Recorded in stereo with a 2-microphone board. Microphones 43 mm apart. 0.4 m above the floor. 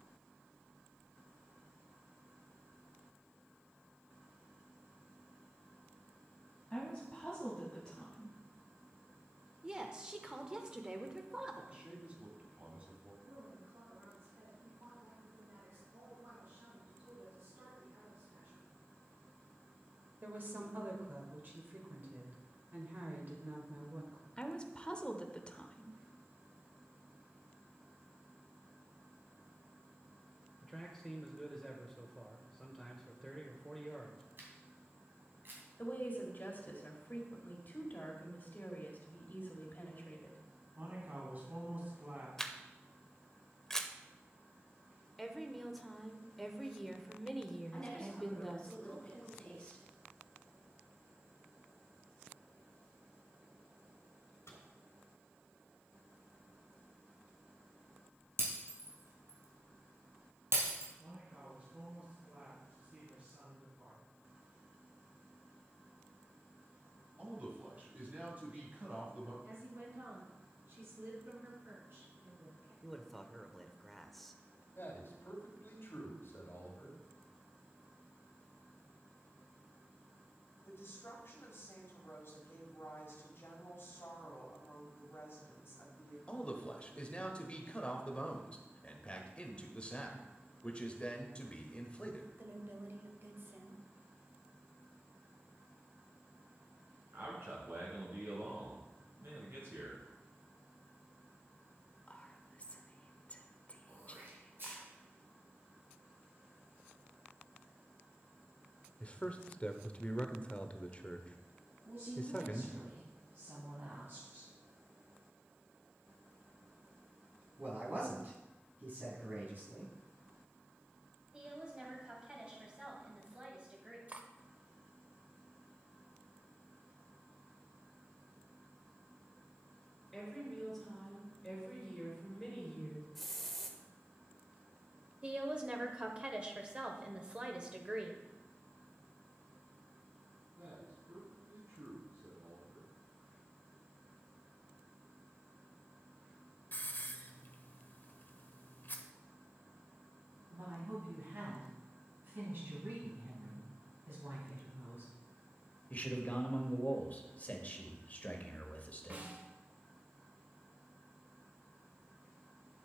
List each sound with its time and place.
6.7 s a woman speaking: 20° left (ahead or behind), 2.5 m
9.6 s a woman speaking: 20° right (ahead or behind), 0.9 m
11.7 s a man speaking: 40° right (ahead or behind), 2.5 m
13.2 s a woman speaking: 75° right (ahead or behind), 4 m
20.2 s a woman speaking: 40° right (ahead or behind), 1.8 m
24.4 s a woman speaking: 20° left (ahead or behind), 0.9 m
30.6 s a man speaking: centre (ahead or behind), 1.1 m
34.4 s a camera shutter: 50° right (ahead or behind), 2.5 m
35.8 s a woman speaking: 45° left (ahead or behind), 1.8 m
40.8 s a man speaking: 40° right (ahead or behind), 3 m
42.4 s a camera shutter: 10° left (ahead or behind), 0.7 m
45.2 s a woman speaking: centre (ahead or behind), 1.1 m
47.7 s a woman speaking: 25° left (ahead or behind), 4 m
54.5 s a microwave: 80° left, 3 m
58.4 s breaking glass: 65° right (ahead or behind), 2.5 m
61.0 s a man speaking: 30° right (ahead or behind), 3.5 m
67.2 s a man speaking: 30° right (ahead or behind), 3 m
69.4 s a woman speaking: 60° right (ahead or behind), 4 m
72.8 s a man speaking: 5° left (ahead or behind), 0.9 m
74.8 s a man speaking: 60° left (ahead or behind), 2.5 m
80.7 s a woman speaking: 60° left (ahead or behind), 2.0 m
86.3 s a man speaking: 25° left (ahead or behind), 1.5 m
92.4 s a woman speaking: 55° right (ahead or behind), 1.8 m
97.1 s a man speaking: 60° right (ahead or behind), 4.5 m
102.1 s whispering: 30° left (ahead or behind), 1.0 m
103.9 s throat clearing: 50° right (ahead or behind), 4.5 m
109.0 s a man speaking: 30° left (ahead or behind), 0.8 m
111.8 s a woman speaking: 60° right (ahead or behind), 2.5 m
117.6 s a man speaking: 40° right (ahead or behind), 3 m
121.3 s a woman speaking: 20° right (ahead or behind), 2.5 m
124.1 s cutlery clinking: 35° right (ahead or behind), 0.8 m
130.1 s a woman speaking: 5° left (ahead or behind), 5 m
133.2 s a hiss: centre (ahead or behind), 1.1 m
135.2 s a woman speaking: 25° right (ahead or behind), 1.1 m
140.6 s a man speaking: 70° right (ahead or behind), 4 m
146.7 s a hiss: 50° left (ahead or behind), 0.9 m
150.5 s a woman speaking: 55° right (ahead or behind), 2.5 m
155.9 s a man speaking: 35° left (ahead or behind), 1.4 m
159.1 s a snare drum: 35° right (ahead or behind), 1.1 m